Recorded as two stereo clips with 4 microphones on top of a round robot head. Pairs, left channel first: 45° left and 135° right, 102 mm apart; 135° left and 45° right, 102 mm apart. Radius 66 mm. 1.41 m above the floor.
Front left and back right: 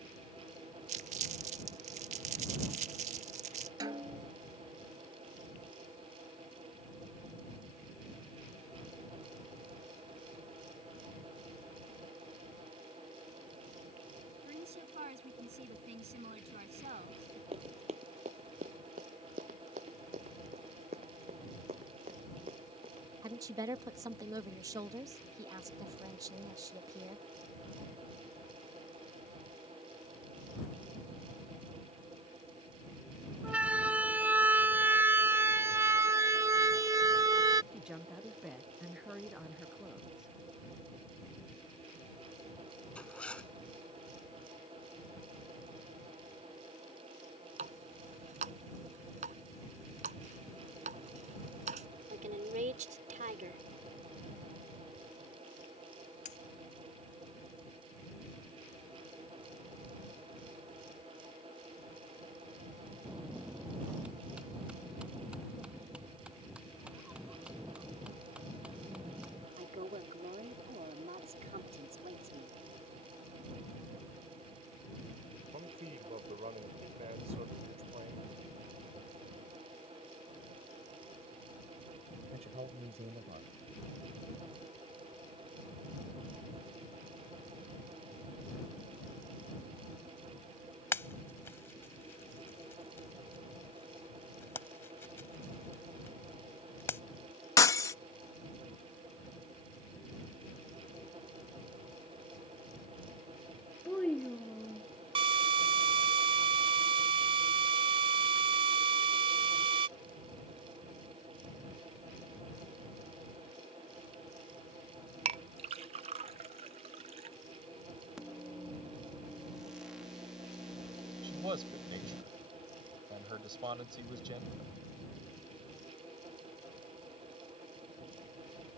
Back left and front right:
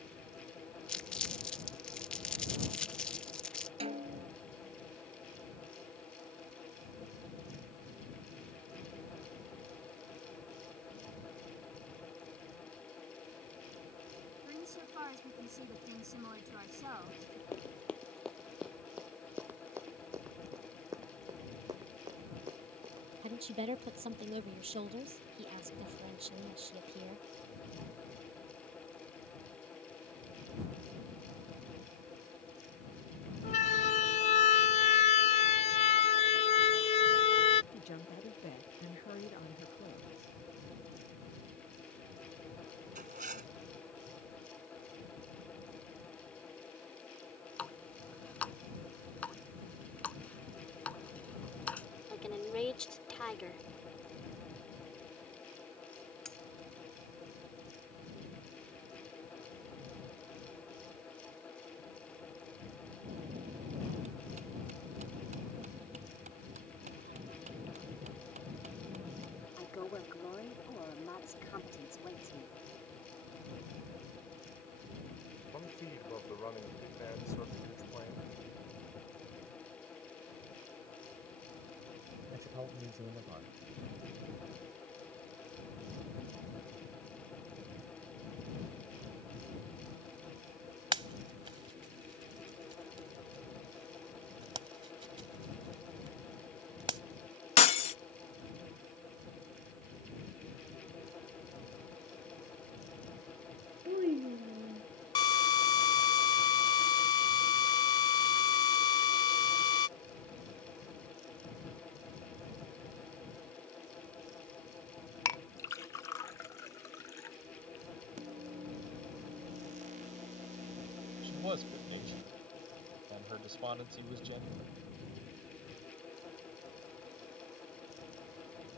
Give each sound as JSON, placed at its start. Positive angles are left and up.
{"t": 0.9, "sound": "crumpling", "azimuth_deg": -145}
{"t": 3.8, "sound": "a snare drum", "azimuth_deg": -80}
{"t": 14.4, "sound": "a woman speaking", "azimuth_deg": -105}
{"t": 17.5, "sound": "running footsteps", "azimuth_deg": -160}
{"t": 23.2, "sound": "a woman speaking", "azimuth_deg": -75}
{"t": 33.4, "sound": "a siren", "azimuth_deg": 145}
{"t": 37.7, "sound": "a woman speaking", "azimuth_deg": 140}
{"t": 43.0, "sound": "a zipper", "azimuth_deg": -35}
{"t": 47.6, "sound": "a running tap", "azimuth_deg": -145}
{"t": 52.1, "sound": "a woman speaking", "azimuth_deg": -140}
{"t": 56.2, "sound": "cutlery clinking", "azimuth_deg": 50}
{"t": 63.0, "sound": "a bell", "azimuth_deg": -55}
{"t": 69.6, "sound": "a woman speaking", "azimuth_deg": -160}
{"t": 75.5, "sound": "a man speaking", "azimuth_deg": -160}
{"t": 82.3, "sound": "a man speaking", "azimuth_deg": -105}
{"t": 90.9, "sound": "a pop", "azimuth_deg": -20}
{"t": 97.6, "sound": "breaking glass", "azimuth_deg": 100}
{"t": 103.8, "sound": "a child speaking", "azimuth_deg": -35}
{"t": 105.2, "sound": "a drill", "azimuth_deg": -175}
{"t": 115.2, "sound": "a clink", "azimuth_deg": -165}
{"t": 118.2, "sound": "a microwave", "azimuth_deg": -50}
{"t": 121.2, "sound": "a man speaking", "azimuth_deg": -85}